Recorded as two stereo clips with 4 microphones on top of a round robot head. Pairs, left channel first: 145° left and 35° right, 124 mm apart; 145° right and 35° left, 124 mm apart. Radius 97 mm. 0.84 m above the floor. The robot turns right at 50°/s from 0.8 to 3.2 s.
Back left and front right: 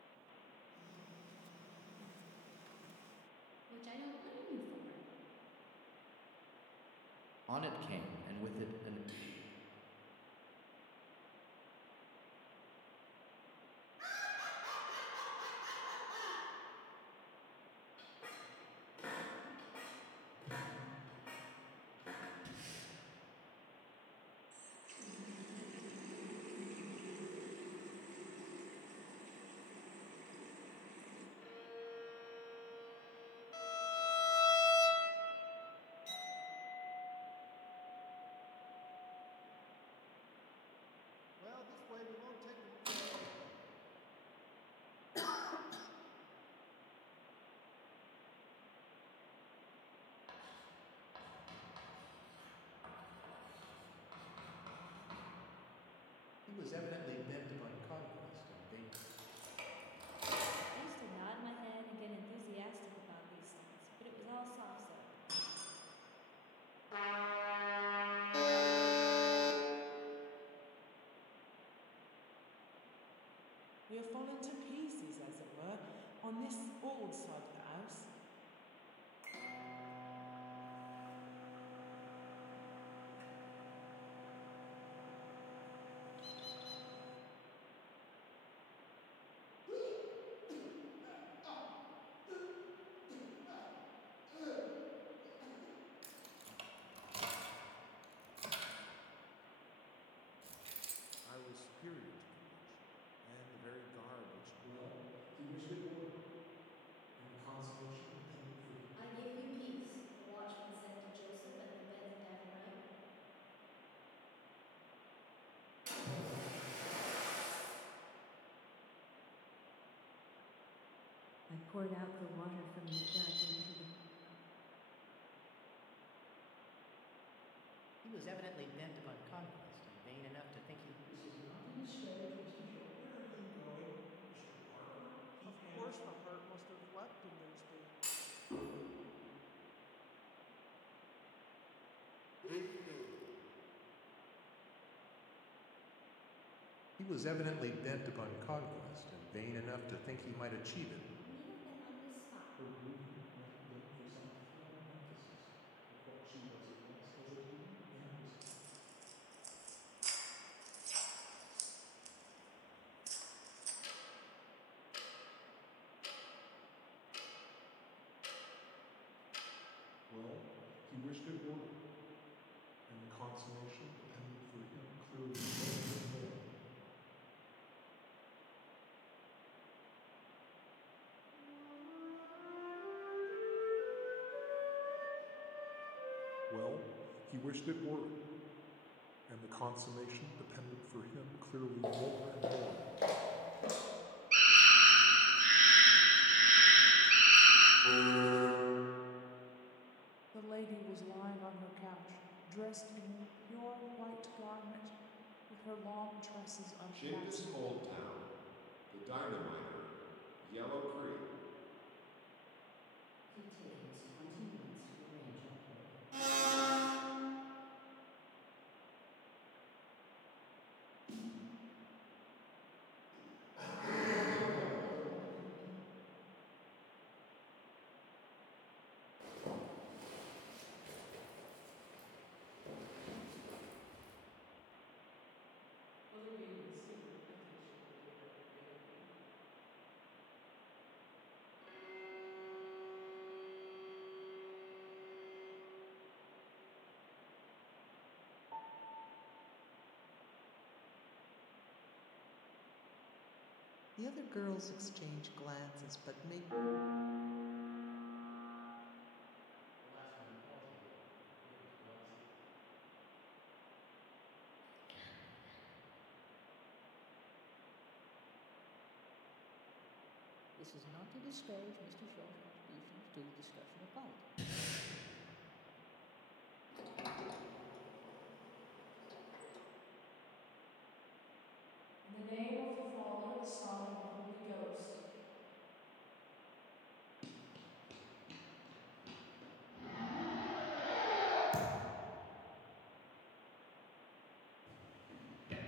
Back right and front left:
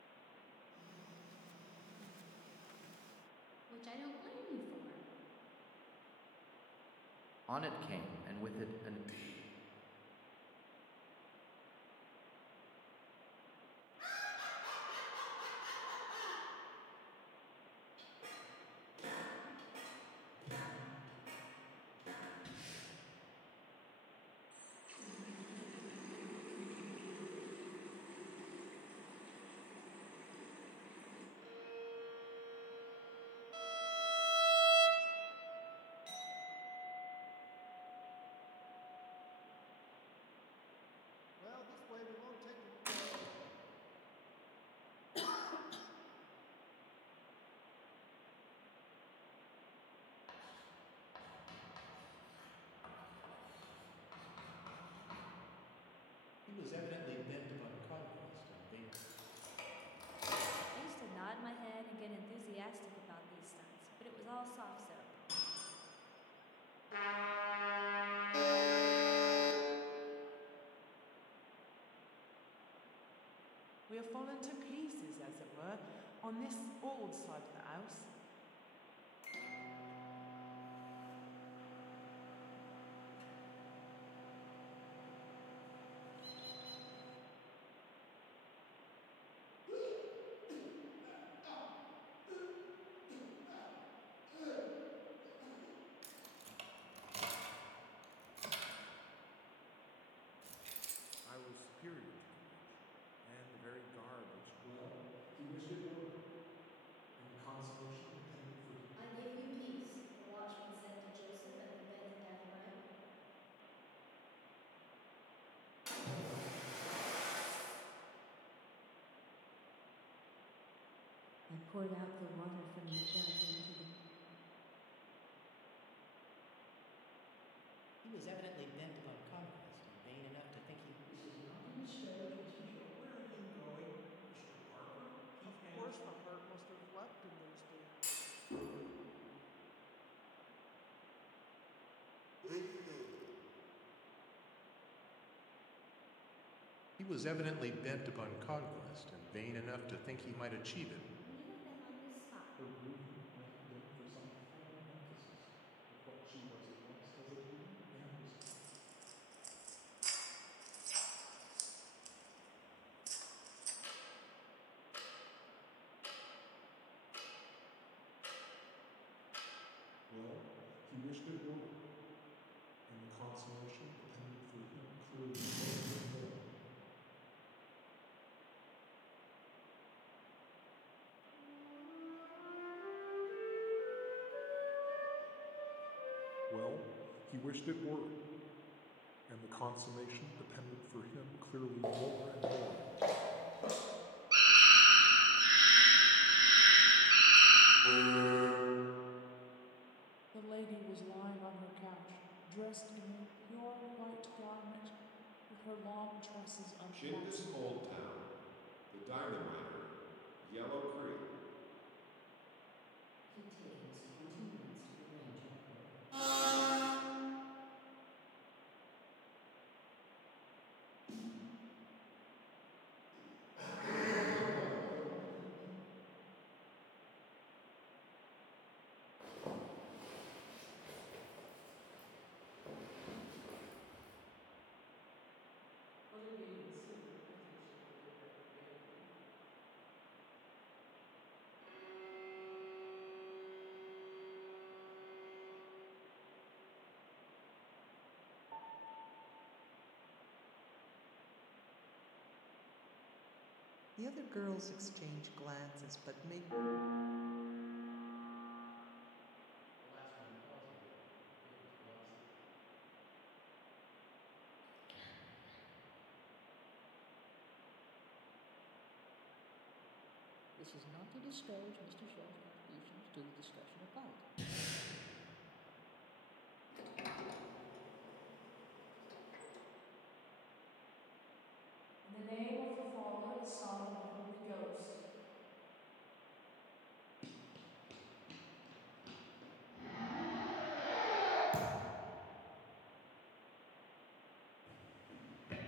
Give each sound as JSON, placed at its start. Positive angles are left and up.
{"t": 3.7, "sound": "a woman speaking", "azimuth_deg": -50, "distance_m": 0.9}
{"t": 7.5, "sound": "a man speaking", "azimuth_deg": -45, "distance_m": 0.7}
{"t": 9.1, "sound": "whispering", "azimuth_deg": -80, "distance_m": 1.5}
{"t": 14.0, "sound": "laughter", "azimuth_deg": -95, "distance_m": 2.5}
{"t": 18.0, "sound": "a squeak", "azimuth_deg": 70, "distance_m": 0.7}
{"t": 22.4, "sound": "breathing", "azimuth_deg": -50, "distance_m": 1.2}
{"t": 24.5, "sound": "a running tap", "azimuth_deg": -45, "distance_m": 0.7}
{"t": 31.4, "sound": "a violin", "azimuth_deg": 80, "distance_m": 0.6}
{"t": 33.5, "sound": "a violin", "azimuth_deg": 85, "distance_m": 0.6}
{"t": 36.1, "sound": "a clink", "azimuth_deg": 115, "distance_m": 3.0}
{"t": 41.4, "sound": "a man speaking", "azimuth_deg": -90, "distance_m": 0.8}
{"t": 42.9, "sound": "a gunshot", "azimuth_deg": -30, "distance_m": 0.8}
{"t": 45.1, "sound": "a cough", "azimuth_deg": -155, "distance_m": 0.5}
{"t": 50.3, "sound": "writing", "azimuth_deg": -90, "distance_m": 1.4}
{"t": 56.5, "sound": "a man speaking", "azimuth_deg": -155, "distance_m": 1.0}
{"t": 58.9, "sound": "keys jangling", "azimuth_deg": -85, "distance_m": 1.0}
{"t": 60.8, "sound": "a woman speaking", "azimuth_deg": -55, "distance_m": 0.8}
{"t": 65.3, "sound": "breaking glass", "azimuth_deg": -100, "distance_m": 2.0}
{"t": 66.9, "sound": "a trumpet", "azimuth_deg": -160, "distance_m": 0.7}
{"t": 68.3, "sound": "a buzzer", "azimuth_deg": -170, "distance_m": 0.9}
{"t": 73.9, "sound": "a woman speaking", "azimuth_deg": -45, "distance_m": 0.7}
{"t": 79.2, "sound": "a microwave", "azimuth_deg": -105, "distance_m": 0.8}
{"t": 86.2, "sound": "a bird", "azimuth_deg": 110, "distance_m": 0.7}
{"t": 89.7, "sound": "a shout", "azimuth_deg": -155, "distance_m": 2.5}
{"t": 96.0, "sound": "keys jangling", "azimuth_deg": 5, "distance_m": 0.7}
{"t": 101.2, "sound": "a man speaking", "azimuth_deg": 155, "distance_m": 0.6}
{"t": 104.6, "sound": "a man speaking", "azimuth_deg": -70, "distance_m": 1.7}
{"t": 109.0, "sound": "a woman speaking", "azimuth_deg": 95, "distance_m": 2.5}
{"t": 115.9, "sound": "a splash", "azimuth_deg": -55, "distance_m": 3.0}
{"t": 121.5, "sound": "a woman speaking", "azimuth_deg": 75, "distance_m": 0.6}
{"t": 122.9, "sound": "a bird", "azimuth_deg": 100, "distance_m": 1.6}
{"t": 128.0, "sound": "a man speaking", "azimuth_deg": -135, "distance_m": 0.8}
{"t": 131.1, "sound": "a man speaking", "azimuth_deg": -175, "distance_m": 1.9}
{"t": 133.0, "sound": "a man speaking", "azimuth_deg": 125, "distance_m": 1.9}
{"t": 135.5, "sound": "a woman speaking", "azimuth_deg": -175, "distance_m": 0.6}
{"t": 138.0, "sound": "a clunk", "azimuth_deg": -130, "distance_m": 2.5}
{"t": 142.4, "sound": "a blender", "azimuth_deg": 80, "distance_m": 0.7}
{"t": 147.0, "sound": "a man speaking", "azimuth_deg": 130, "distance_m": 0.7}
{"t": 151.2, "sound": "a woman speaking", "azimuth_deg": 140, "distance_m": 1.1}
{"t": 152.6, "sound": "a man speaking", "azimuth_deg": -45, "distance_m": 1.0}
{"t": 158.4, "sound": "tearing paper", "azimuth_deg": 5, "distance_m": 0.6}
{"t": 163.8, "sound": "ticking", "azimuth_deg": 140, "distance_m": 0.9}
{"t": 170.1, "sound": "a man speaking", "azimuth_deg": 45, "distance_m": 1.2}
{"t": 175.3, "sound": "a drill", "azimuth_deg": 60, "distance_m": 2.5}
{"t": 181.3, "sound": "a flute", "azimuth_deg": -100, "distance_m": 1.9}
{"t": 186.5, "sound": "a man speaking", "azimuth_deg": -90, "distance_m": 0.6}
{"t": 191.8, "sound": "footsteps", "azimuth_deg": 95, "distance_m": 1.0}
{"t": 194.3, "sound": "a scream", "azimuth_deg": -25, "distance_m": 1.6}
{"t": 197.8, "sound": "typing on a keyboard", "azimuth_deg": 85, "distance_m": 1.5}
{"t": 200.3, "sound": "a woman speaking", "azimuth_deg": -165, "distance_m": 0.8}
{"t": 206.9, "sound": "a man speaking", "azimuth_deg": 5, "distance_m": 1.1}
{"t": 213.3, "sound": "a woman speaking", "azimuth_deg": 70, "distance_m": 3.0}
{"t": 216.1, "sound": "a blender", "azimuth_deg": -15, "distance_m": 0.7}
{"t": 221.1, "sound": "a snare drum", "azimuth_deg": -35, "distance_m": 1.0}
{"t": 223.1, "sound": "laughter", "azimuth_deg": -155, "distance_m": 3.0}
{"t": 229.2, "sound": "a zipper", "azimuth_deg": -45, "distance_m": 1.0}
{"t": 236.1, "sound": "a woman speaking", "azimuth_deg": -35, "distance_m": 2.0}
{"t": 241.6, "sound": "a violin", "azimuth_deg": 55, "distance_m": 1.5}
{"t": 248.5, "sound": "a piano", "azimuth_deg": 10, "distance_m": 1.1}
{"t": 254.0, "sound": "a woman speaking", "azimuth_deg": 95, "distance_m": 0.5}
{"t": 256.5, "sound": "a piano", "azimuth_deg": -95, "distance_m": 2.5}
{"t": 259.8, "sound": "a woman speaking", "azimuth_deg": -60, "distance_m": 3.0}
{"t": 264.6, "sound": "whispering", "azimuth_deg": 175, "distance_m": 1.4}
{"t": 270.6, "sound": "a man speaking", "azimuth_deg": 15, "distance_m": 0.5}
{"t": 274.4, "sound": "breathing", "azimuth_deg": 160, "distance_m": 2.5}
{"t": 276.7, "sound": "a sliding door", "azimuth_deg": -155, "distance_m": 0.6}
{"t": 282.0, "sound": "a woman speaking", "azimuth_deg": 145, "distance_m": 2.5}
{"t": 287.2, "sound": "running footsteps", "azimuth_deg": -35, "distance_m": 0.9}
{"t": 289.7, "sound": "a zipper", "azimuth_deg": -170, "distance_m": 3.0}
{"t": 291.5, "sound": "a thud", "azimuth_deg": -40, "distance_m": 1.1}
{"t": 294.7, "sound": "a drawer", "azimuth_deg": -70, "distance_m": 1.5}